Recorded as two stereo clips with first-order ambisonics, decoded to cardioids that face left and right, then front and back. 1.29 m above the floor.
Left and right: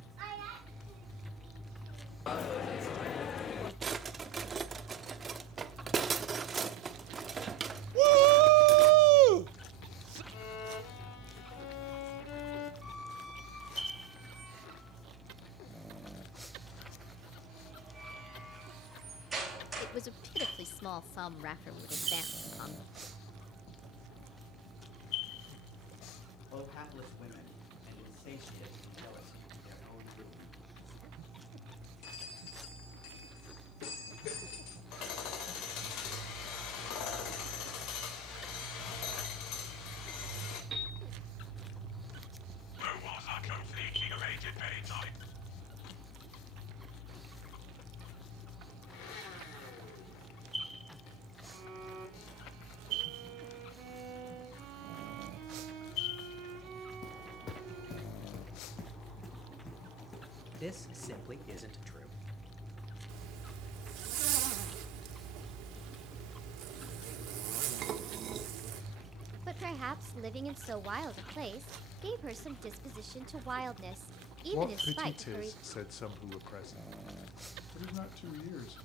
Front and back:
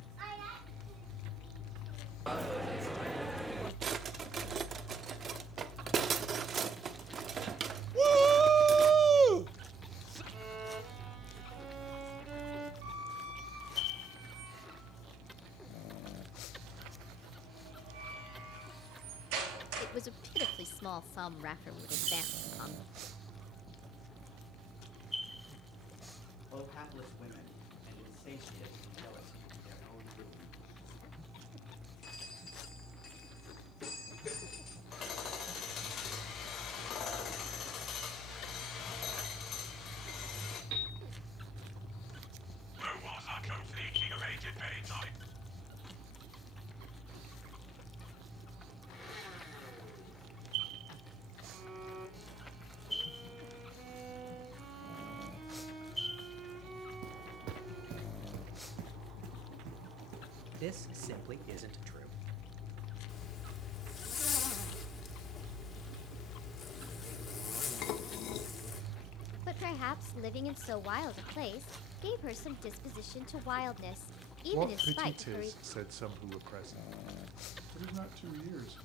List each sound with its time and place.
0.2 s a child speaking: 130° right, 8 m; by 2.2 s 125° right, 7.5 m
2.3 s a dropped coin: 100° left, 0.6 m
3.8 s a drawer: 145° right, 0.9 m
8.0 s a shout: 110° right, 0.7 m
10.3 s a violin: 115° left, 2.5 m
12.8 s a squeak: 170° right, 9 m
19.8 s a woman speaking: 50° left, 0.6 m
21.8 s laughter: 170° right, 0.7 m
26.5 s a man speaking: 65° left, 6.5 m
32.0 s a bell: 75° left, 8 m
34.9 s hammering: 60° left, 3.5 m
40.7 s a piano: 160° right, 7 m
42.8 s whispering: 95° left, 1.5 m
48.9 s a blender: 95° left, 5 m
51.5 s a violin: 120° right, 5.5 m
57.0 s footsteps: 145° left, 3 m; by 61.6 s 165° left, 5.5 m
60.6 s a man speaking: straight behind, 1.0 m
63.1 s a zipper: 70° right, 2.5 m
67.8 s dishes clattering: 35° right, 0.8 m
69.5 s a woman speaking: 20° right, 0.6 m
74.5 s a man speaking: 150° left, 1.1 m
77.7 s a man speaking: 135° left, 2.5 m